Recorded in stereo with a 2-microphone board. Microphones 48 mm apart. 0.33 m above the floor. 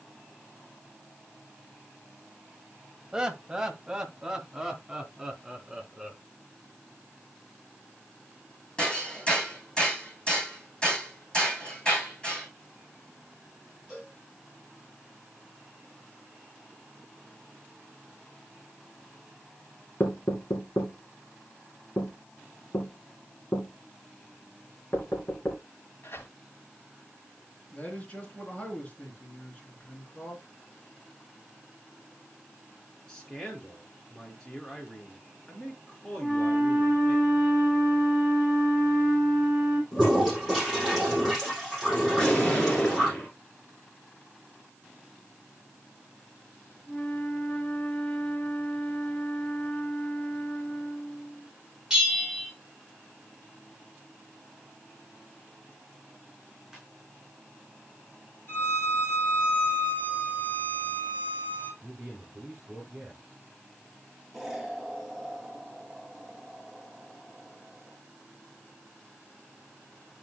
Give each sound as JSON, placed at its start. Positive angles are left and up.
{"t": 3.1, "sound": "laughter", "side_deg": -20, "distance_m": 1.3}
{"t": 8.8, "sound": "hammering", "side_deg": 15, "distance_m": 7.5}
{"t": 13.9, "sound": "a cowbell", "side_deg": -10, "distance_m": 8.5}
{"t": 20.0, "sound": "knocking", "side_deg": 50, "distance_m": 3.0}
{"t": 26.0, "sound": "tearing paper", "side_deg": 55, "distance_m": 2.5}
{"t": 27.7, "sound": "a man speaking", "side_deg": 25, "distance_m": 4.5}
{"t": 33.1, "sound": "a man speaking", "side_deg": 10, "distance_m": 4.5}
{"t": 36.2, "sound": "a flute", "side_deg": -10, "distance_m": 4.0}
{"t": 39.9, "sound": "a toilet flushing", "side_deg": 0, "distance_m": 7.5}
{"t": 42.1, "sound": "an explosion", "side_deg": 15, "distance_m": 4.5}
{"t": 46.9, "sound": "a flute", "side_deg": 25, "distance_m": 0.6}
{"t": 51.9, "sound": "a bell", "side_deg": -10, "distance_m": 4.0}
{"t": 56.7, "sound": "a ringtone", "side_deg": -10, "distance_m": 8.5}
{"t": 58.5, "sound": "a violin", "side_deg": 45, "distance_m": 4.0}
{"t": 61.8, "sound": "a man speaking", "side_deg": -20, "distance_m": 4.5}
{"t": 64.3, "sound": "an explosion", "side_deg": -5, "distance_m": 2.5}